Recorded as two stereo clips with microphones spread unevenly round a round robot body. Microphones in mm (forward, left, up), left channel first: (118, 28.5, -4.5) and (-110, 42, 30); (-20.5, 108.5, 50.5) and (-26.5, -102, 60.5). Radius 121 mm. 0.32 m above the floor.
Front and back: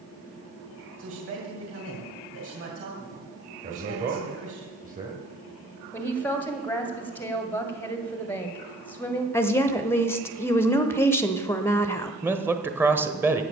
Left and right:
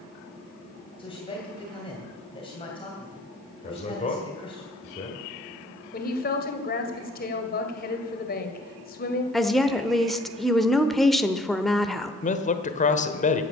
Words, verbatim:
So she begged him to come in, that she might talk with him. That's my thought. When he felt him grasp his tail, Buck headed for the bank, swimming. As yet, at least, he was no patient for a madhouse. Smith looked across at Betty.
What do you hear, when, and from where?
1.0 s a man speaking: 150° left, 2.5 m
3.6 s a man speaking: 130° left, 1.6 m
5.9 s a woman speaking: 65° left, 2 m
9.3 s a woman speaking: 10° left, 0.9 m
12.2 s a man speaking: 90° left, 1.3 m